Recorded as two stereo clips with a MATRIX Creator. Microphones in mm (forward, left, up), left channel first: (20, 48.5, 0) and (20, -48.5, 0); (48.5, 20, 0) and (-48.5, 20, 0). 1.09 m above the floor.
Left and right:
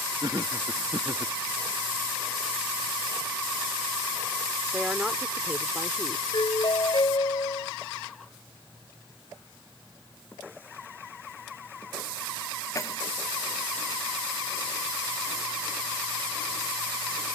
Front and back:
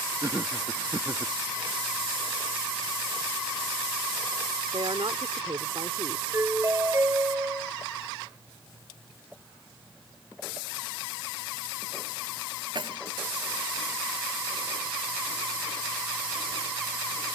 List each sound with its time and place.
0.2 s laughter: 125° right
4.7 s a woman speaking: 170° right
6.3 s a doorbell: 120° left
12.8 s keys jangling: 145° left